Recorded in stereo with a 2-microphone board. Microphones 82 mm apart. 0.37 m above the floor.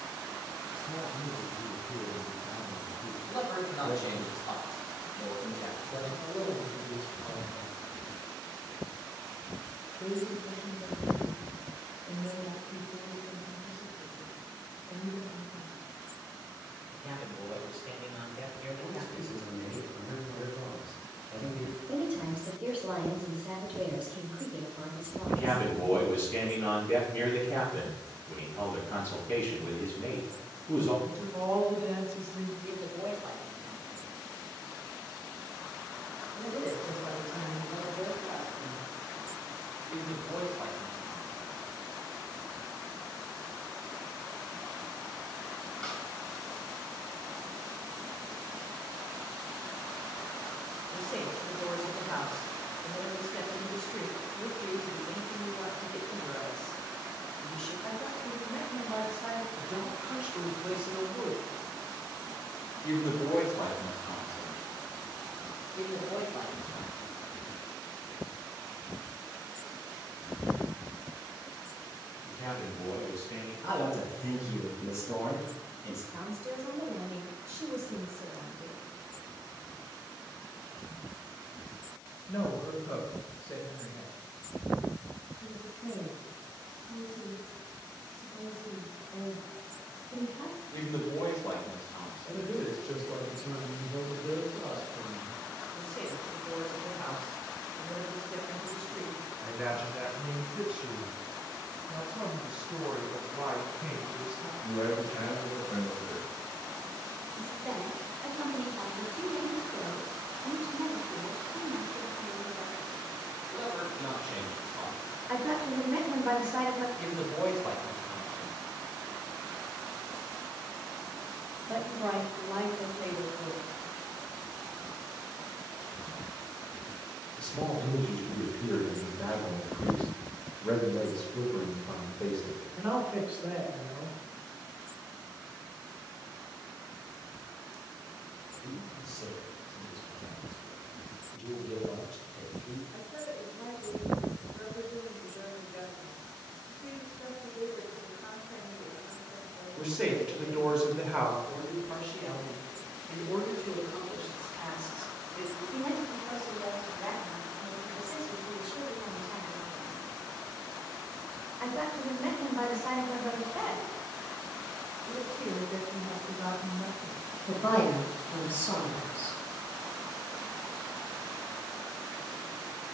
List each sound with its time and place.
0.7 s a man speaking: 20° right (ahead or behind), 1.9 m
3.3 s a man speaking: 55° left (ahead or behind), 1.8 m
5.8 s a man speaking: 20° left (ahead or behind), 1.0 m
10.0 s a woman speaking: 30° left (ahead or behind), 1.1 m
16.9 s a man speaking: 10° right (ahead or behind), 1.9 m
18.8 s a man speaking: 5° right (ahead or behind), 2.0 m
21.9 s a woman speaking: 20° right (ahead or behind), 1.3 m
25.3 s a man speaking: 25° left (ahead or behind), 1.7 m
31.0 s a woman speaking: 30° right (ahead or behind), 1.0 m
32.6 s a woman speaking: 20° right (ahead or behind), 0.8 m
36.4 s a man speaking: 5° left (ahead or behind), 1.4 m
39.9 s a woman speaking: 20° right (ahead or behind), 1.8 m
45.8 s a snare drum: 10° left (ahead or behind), 0.7 m
50.9 s a man speaking: 10° left (ahead or behind), 0.8 m
57.8 s a woman speaking: 25° left (ahead or behind), 1.2 m
59.6 s a man speaking: 15° right (ahead or behind), 0.8 m
62.8 s a woman speaking: 40° left (ahead or behind), 1.7 m
65.7 s a woman speaking: 25° left (ahead or behind), 1.5 m
72.2 s a man speaking: 45° left (ahead or behind), 1.4 m
73.6 s a man speaking: 35° left (ahead or behind), 1.6 m
76.1 s a woman speaking: 35° right (ahead or behind), 1.0 m
82.3 s a woman speaking: 30° left (ahead or behind), 1.3 m
85.4 s a woman speaking: 40° left (ahead or behind), 1.5 m
90.7 s a woman speaking: 45° left (ahead or behind), 1.2 m
92.3 s a man speaking: 5° right (ahead or behind), 1.1 m
95.8 s a man speaking: 5° left (ahead or behind), 0.8 m
99.4 s a man speaking: 15° right (ahead or behind), 1.5 m
104.6 s a man speaking: 55° left (ahead or behind), 1.8 m
107.3 s a woman speaking: 20° right (ahead or behind), 0.8 m
113.5 s a man speaking: 10° right (ahead or behind), 0.9 m
115.3 s a woman speaking: 20° right (ahead or behind), 0.8 m
117.0 s a woman speaking: 10° left (ahead or behind), 1.1 m
121.7 s a woman speaking: 15° right (ahead or behind), 1.0 m
127.4 s a man speaking: 10° left (ahead or behind), 1.0 m
132.8 s a man speaking: 20° right (ahead or behind), 0.8 m
138.6 s a man speaking: 5° left (ahead or behind), 1.3 m
142.9 s a woman speaking: 20° left (ahead or behind), 1.0 m
149.8 s a man speaking: 10° right (ahead or behind), 0.9 m
151.5 s a man speaking: 15° left (ahead or behind), 1.5 m
155.7 s a woman speaking: 10° right (ahead or behind), 1.8 m
161.6 s a woman speaking: 20° right (ahead or behind), 1.4 m
165.1 s a woman speaking: 30° right (ahead or behind), 1.4 m
167.5 s a woman speaking: 25° left (ahead or behind), 1.1 m